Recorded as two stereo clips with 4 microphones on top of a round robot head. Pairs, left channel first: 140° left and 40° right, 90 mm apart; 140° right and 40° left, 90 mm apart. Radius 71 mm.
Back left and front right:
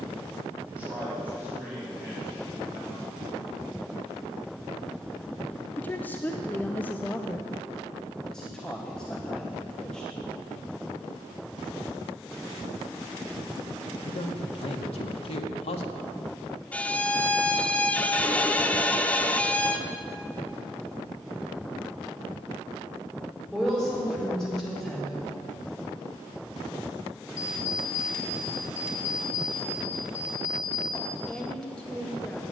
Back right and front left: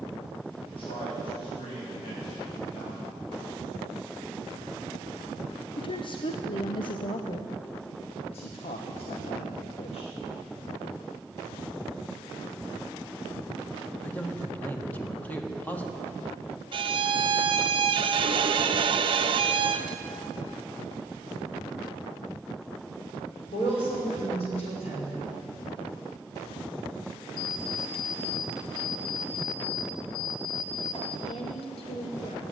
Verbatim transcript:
try to screen the handshake without. He turned swiftly on Missus Aubrey. Let's talk inside that coach. Don't make it too hostile. Boils on the phones until ten. Getting to the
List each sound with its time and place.
0.7 s a man speaking: 115° right, 4 m
5.8 s a woman speaking: 150° right, 0.7 m
8.3 s a man speaking: 140° right, 1.0 m
14.0 s a man speaking: 145° left, 1.4 m
16.7 s a violin: 65° left, 0.8 m
23.5 s a woman speaking: 135° right, 4.5 m
27.4 s an alarm clock: 165° right, 1.2 m
31.3 s a woman speaking: 140° right, 2 m